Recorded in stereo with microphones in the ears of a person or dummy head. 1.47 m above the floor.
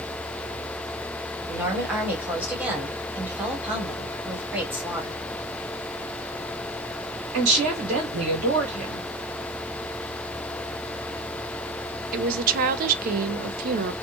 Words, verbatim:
The Norman army closed again and fell upon them with great slaughter. And she evidently adored him. It was the childish game of funeral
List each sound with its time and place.
1.5 s a woman speaking: 5° right (ahead or behind), 1.0 m
7.3 s a woman speaking: 80° right, 1.3 m
12.1 s a woman speaking: 50° right (ahead or behind), 0.5 m